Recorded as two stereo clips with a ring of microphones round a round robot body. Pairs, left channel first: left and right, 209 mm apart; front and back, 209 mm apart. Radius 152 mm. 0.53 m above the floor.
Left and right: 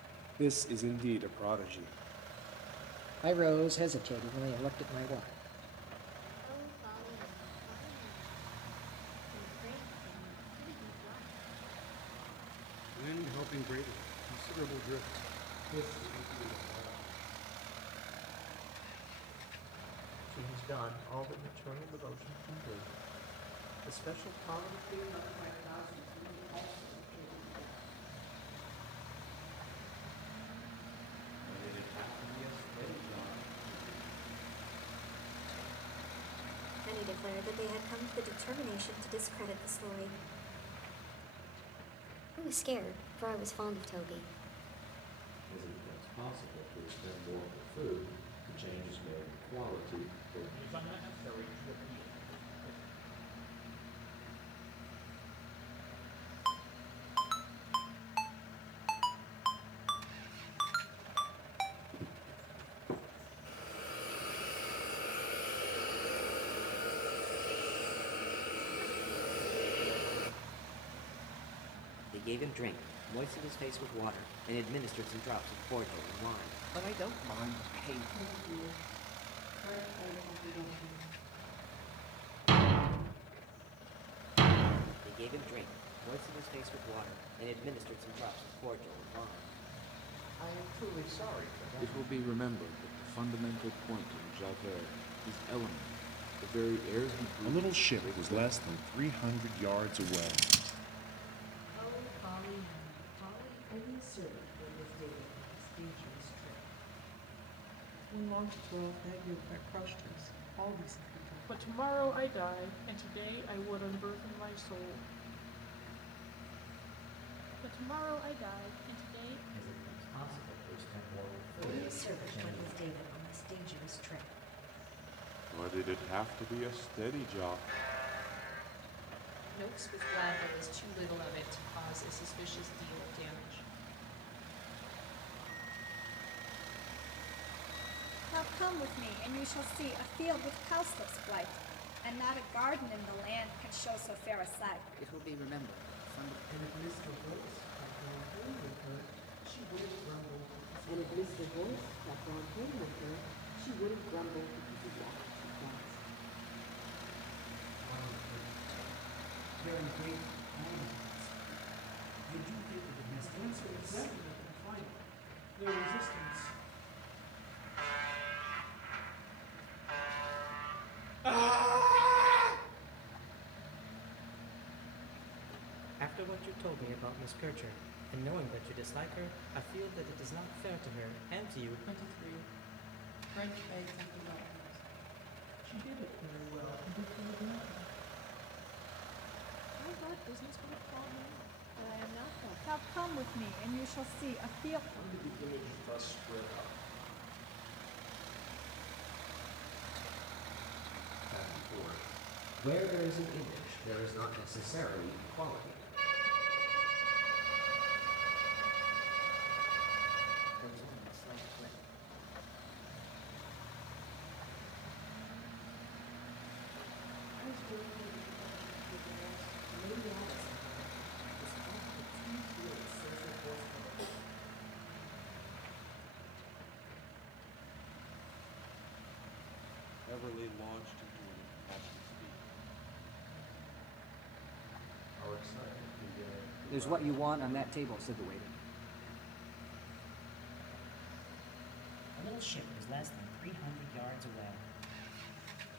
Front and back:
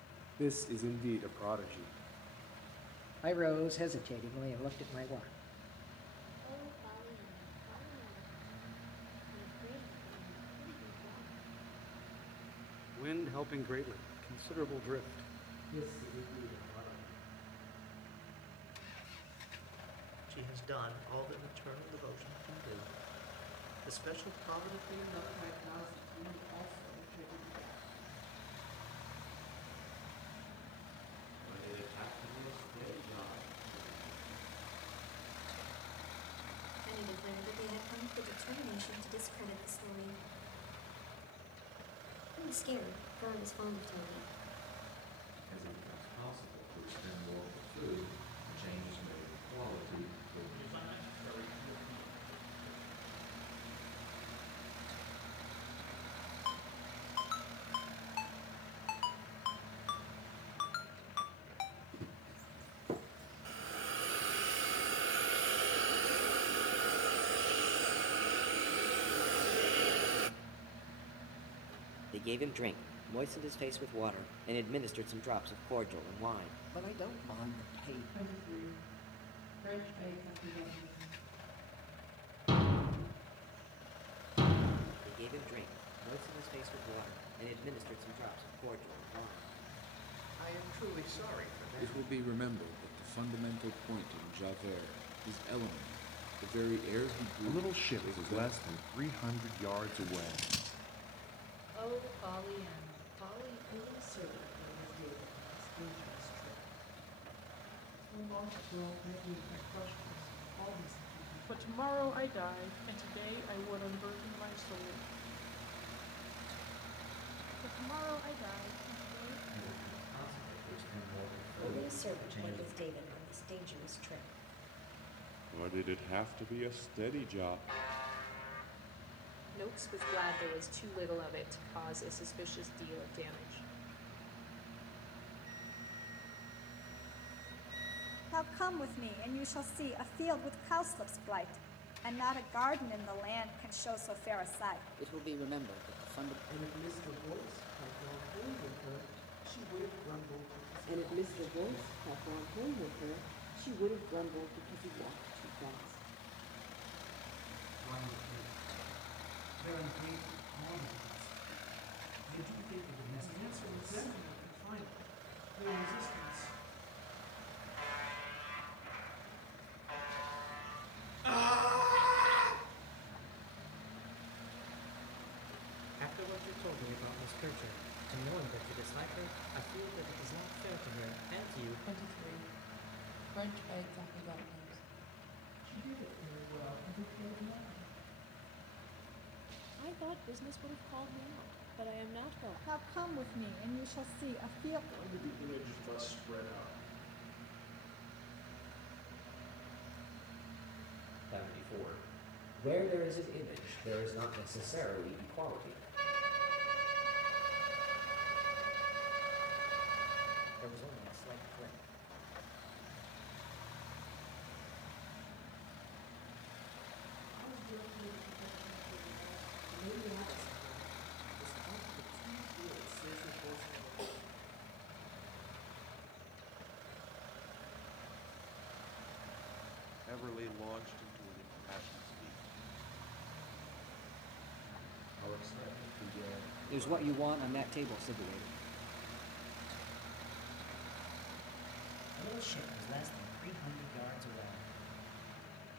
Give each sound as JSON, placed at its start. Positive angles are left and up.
{"t": 0.4, "sound": "a man speaking", "azimuth_deg": -105, "distance_m": 0.8}
{"t": 3.2, "sound": "a man speaking", "azimuth_deg": -75, "distance_m": 0.6}
{"t": 6.4, "sound": "a woman speaking", "azimuth_deg": -115, "distance_m": 1.8}
{"t": 12.9, "sound": "a man speaking", "azimuth_deg": 100, "distance_m": 1.1}
{"t": 15.7, "sound": "a man speaking", "azimuth_deg": -150, "distance_m": 6.5}
{"t": 20.3, "sound": "a man speaking", "azimuth_deg": 170, "distance_m": 1.6}
{"t": 24.9, "sound": "a woman speaking", "azimuth_deg": 145, "distance_m": 5.5}
{"t": 31.4, "sound": "a man speaking", "azimuth_deg": -170, "distance_m": 7.0}
{"t": 36.9, "sound": "a woman speaking", "azimuth_deg": -5, "distance_m": 1.6}
{"t": 42.4, "sound": "a woman speaking", "azimuth_deg": 0, "distance_m": 1.6}
{"t": 45.5, "sound": "a man speaking", "azimuth_deg": 165, "distance_m": 9.5}
{"t": 50.5, "sound": "a man speaking", "azimuth_deg": -165, "distance_m": 2.5}
{"t": 56.5, "sound": "a ringtone", "azimuth_deg": 0, "distance_m": 0.6}
{"t": 61.9, "sound": "running footsteps", "azimuth_deg": -150, "distance_m": 0.7}
{"t": 63.5, "sound": "a hiss", "azimuth_deg": 150, "distance_m": 0.7}
{"t": 72.1, "sound": "a man speaking", "azimuth_deg": 130, "distance_m": 1.0}
{"t": 76.7, "sound": "a man speaking", "azimuth_deg": 5, "distance_m": 1.2}
{"t": 78.1, "sound": "a woman speaking", "azimuth_deg": 155, "distance_m": 4.5}
{"t": 82.5, "sound": "a thud", "azimuth_deg": -105, "distance_m": 0.9}
{"t": 85.0, "sound": "a man speaking", "azimuth_deg": -140, "distance_m": 1.7}
{"t": 90.4, "sound": "a man speaking", "azimuth_deg": 165, "distance_m": 2.5}
{"t": 91.8, "sound": "a man speaking", "azimuth_deg": -175, "distance_m": 0.9}
{"t": 97.4, "sound": "a man speaking", "azimuth_deg": -75, "distance_m": 0.8}
{"t": 100.0, "sound": "scissors", "azimuth_deg": -90, "distance_m": 1.3}
{"t": 101.8, "sound": "a woman speaking", "azimuth_deg": 95, "distance_m": 2.5}
{"t": 103.7, "sound": "a woman speaking", "azimuth_deg": 145, "distance_m": 10.0}
{"t": 108.1, "sound": "a woman speaking", "azimuth_deg": -55, "distance_m": 2.0}
{"t": 111.5, "sound": "a woman speaking", "azimuth_deg": 50, "distance_m": 1.2}
{"t": 117.6, "sound": "a woman speaking", "azimuth_deg": -130, "distance_m": 0.8}
{"t": 119.5, "sound": "a man speaking", "azimuth_deg": 155, "distance_m": 4.0}
{"t": 121.6, "sound": "a woman speaking", "azimuth_deg": 125, "distance_m": 3.5}
{"t": 125.5, "sound": "a man speaking", "azimuth_deg": 180, "distance_m": 0.7}
{"t": 127.7, "sound": "a buzzer", "azimuth_deg": 65, "distance_m": 7.5}
{"t": 129.5, "sound": "a woman speaking", "azimuth_deg": 100, "distance_m": 2.0}
{"t": 135.4, "sound": "a flute", "azimuth_deg": 105, "distance_m": 1.4}
{"t": 138.3, "sound": "a woman speaking", "azimuth_deg": 75, "distance_m": 1.6}
{"t": 145.0, "sound": "a man speaking", "azimuth_deg": 120, "distance_m": 0.9}
{"t": 146.5, "sound": "a woman speaking", "azimuth_deg": 70, "distance_m": 6.5}
{"t": 150.9, "sound": "a woman speaking", "azimuth_deg": 140, "distance_m": 1.5}
{"t": 157.8, "sound": "a man speaking", "azimuth_deg": -155, "distance_m": 6.5}
{"t": 163.2, "sound": "a woman speaking", "azimuth_deg": 170, "distance_m": 5.5}
{"t": 165.7, "sound": "a buzzer", "azimuth_deg": -135, "distance_m": 6.5}
{"t": 171.2, "sound": "a scream", "azimuth_deg": -175, "distance_m": 4.0}
{"t": 176.0, "sound": "a man speaking", "azimuth_deg": -140, "distance_m": 1.5}
{"t": 181.9, "sound": "a woman speaking", "azimuth_deg": 70, "distance_m": 3.0}
{"t": 185.6, "sound": "a woman speaking", "azimuth_deg": -135, "distance_m": 4.0}
{"t": 189.8, "sound": "a woman speaking", "azimuth_deg": 130, "distance_m": 1.1}
{"t": 192.7, "sound": "a woman speaking", "azimuth_deg": -175, "distance_m": 0.8}
{"t": 194.9, "sound": "a man speaking", "azimuth_deg": 115, "distance_m": 9.5}
{"t": 201.3, "sound": "a man speaking", "azimuth_deg": 130, "distance_m": 3.5}
{"t": 205.9, "sound": "a violin", "azimuth_deg": -140, "distance_m": 2.0}
{"t": 210.6, "sound": "a man speaking", "azimuth_deg": 80, "distance_m": 3.0}
{"t": 217.3, "sound": "a woman speaking", "azimuth_deg": 180, "distance_m": 3.5}
{"t": 219.7, "sound": "a woman speaking", "azimuth_deg": 145, "distance_m": 9.0}
{"t": 224.0, "sound": "a snare drum", "azimuth_deg": 60, "distance_m": 7.5}
{"t": 230.1, "sound": "a man speaking", "azimuth_deg": 80, "distance_m": 1.4}
{"t": 235.2, "sound": "a man speaking", "azimuth_deg": 135, "distance_m": 5.5}
{"t": 236.7, "sound": "a man speaking", "azimuth_deg": -160, "distance_m": 0.8}
{"t": 242.2, "sound": "a man speaking", "azimuth_deg": 45, "distance_m": 3.0}